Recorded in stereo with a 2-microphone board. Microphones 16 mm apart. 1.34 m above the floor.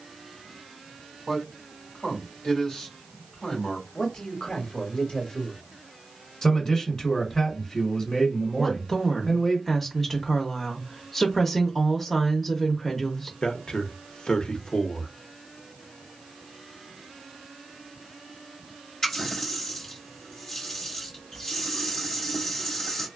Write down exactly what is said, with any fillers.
But come, it is time, Mark. What do you cry for, little fool? Some addition to our patent fuel was made in the morning. What thorn? And we asked Mister Carlyle, suppressing all signs of incredulity. Chapter thirty-four.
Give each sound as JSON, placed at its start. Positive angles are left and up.
{"t": 1.3, "sound": "a man speaking", "side_deg": 45, "distance_m": 2.0}
{"t": 3.9, "sound": "a man speaking", "side_deg": 50, "distance_m": 2.0}
{"t": 6.4, "sound": "a man speaking", "side_deg": 25, "distance_m": 1.2}
{"t": 8.6, "sound": "a woman speaking", "side_deg": 5, "distance_m": 0.8}
{"t": 13.4, "sound": "a man speaking", "side_deg": 50, "distance_m": 0.9}
{"t": 19.0, "sound": "a running tap", "side_deg": 30, "distance_m": 2.0}